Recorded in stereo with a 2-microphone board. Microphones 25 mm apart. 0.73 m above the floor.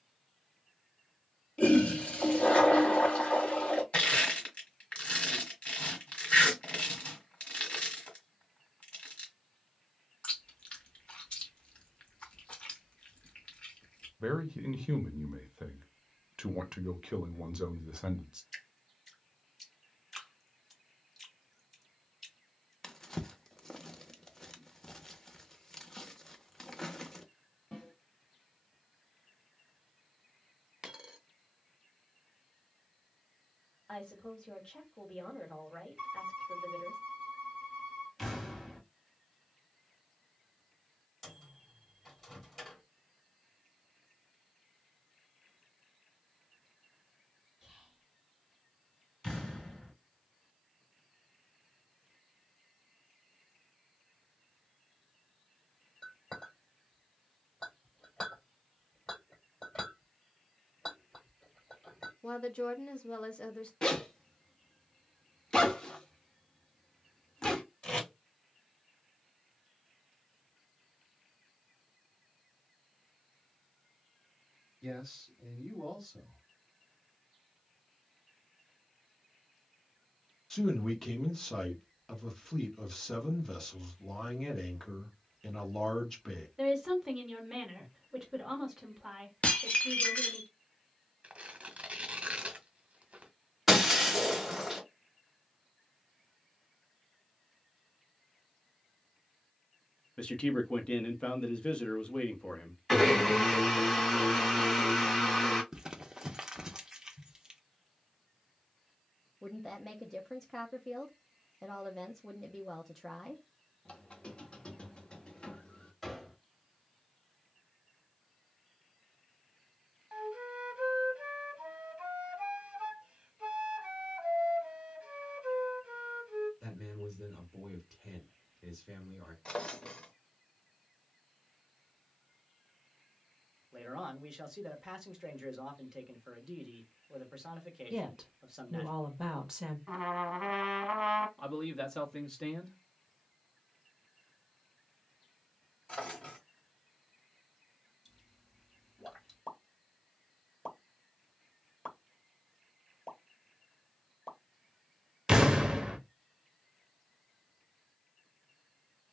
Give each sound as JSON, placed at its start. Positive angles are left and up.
{"t": 1.6, "sound": "a toilet flushing", "side_deg": 55, "distance_m": 1.0}
{"t": 3.9, "sound": "crushing", "side_deg": 65, "distance_m": 1.3}
{"t": 10.2, "sound": "chewing", "side_deg": 50, "distance_m": 0.9}
{"t": 14.2, "sound": "a man speaking", "side_deg": -35, "distance_m": 0.7}
{"t": 18.5, "sound": "dripping", "side_deg": 5, "distance_m": 1.0}
{"t": 22.8, "sound": "a drawer", "side_deg": 20, "distance_m": 0.5}
{"t": 27.7, "sound": "a snare drum", "side_deg": 25, "distance_m": 1.5}
{"t": 30.8, "sound": "a dropped coin", "side_deg": -30, "distance_m": 0.6}
{"t": 33.9, "sound": "a woman speaking", "side_deg": 40, "distance_m": 1.3}
{"t": 36.0, "sound": "a violin", "side_deg": -30, "distance_m": 1.2}
{"t": 38.2, "sound": "an explosion", "side_deg": 10, "distance_m": 1.6}
{"t": 41.2, "sound": "a microwave", "side_deg": 20, "distance_m": 1.7}
{"t": 47.6, "sound": "whispering", "side_deg": -20, "distance_m": 1.5}
{"t": 49.2, "sound": "an explosion", "side_deg": 30, "distance_m": 1.8}
{"t": 56.0, "sound": "a clink", "side_deg": 30, "distance_m": 1.7}
{"t": 62.2, "sound": "a woman speaking", "side_deg": 50, "distance_m": 0.7}
{"t": 63.8, "sound": "a zipper", "side_deg": 30, "distance_m": 0.9}
{"t": 67.8, "sound": "tape being pulled", "side_deg": 40, "distance_m": 2.0}
{"t": 74.8, "sound": "a man speaking", "side_deg": 5, "distance_m": 1.5}
{"t": 80.5, "sound": "a man speaking", "side_deg": 15, "distance_m": 0.9}
{"t": 86.6, "sound": "a woman speaking", "side_deg": -20, "distance_m": 1.0}
{"t": 89.4, "sound": "dishes clattering", "side_deg": 60, "distance_m": 0.7}
{"t": 91.2, "sound": "tearing paper", "side_deg": -65, "distance_m": 0.7}
{"t": 93.7, "sound": "breaking glass", "side_deg": -10, "distance_m": 1.1}
{"t": 100.2, "sound": "a man speaking", "side_deg": 40, "distance_m": 0.7}
{"t": 102.9, "sound": "a blender", "side_deg": 15, "distance_m": 1.9}
{"t": 105.7, "sound": "crumpling", "side_deg": -30, "distance_m": 0.6}
{"t": 109.4, "sound": "a woman speaking", "side_deg": 5, "distance_m": 0.5}
{"t": 113.8, "sound": "a squeak", "side_deg": 45, "distance_m": 0.7}
{"t": 116.0, "sound": "a gunshot", "side_deg": 10, "distance_m": 1.0}
{"t": 120.1, "sound": "a flute", "side_deg": -50, "distance_m": 0.7}
{"t": 126.6, "sound": "a man speaking", "side_deg": 0, "distance_m": 1.4}
{"t": 129.4, "sound": "a drawer", "side_deg": 45, "distance_m": 0.6}
{"t": 133.7, "sound": "a man speaking", "side_deg": -20, "distance_m": 0.9}
{"t": 137.9, "sound": "a woman speaking", "side_deg": -25, "distance_m": 0.9}
{"t": 139.9, "sound": "a trumpet", "side_deg": -15, "distance_m": 0.9}
{"t": 141.4, "sound": "a man speaking", "side_deg": 20, "distance_m": 1.0}
{"t": 145.9, "sound": "a drawer", "side_deg": 50, "distance_m": 1.6}
{"t": 148.1, "sound": "a pop", "side_deg": 10, "distance_m": 1.7}
{"t": 149.5, "sound": "a pop", "side_deg": 65, "distance_m": 1.0}
{"t": 155.3, "sound": "an explosion", "side_deg": -30, "distance_m": 0.6}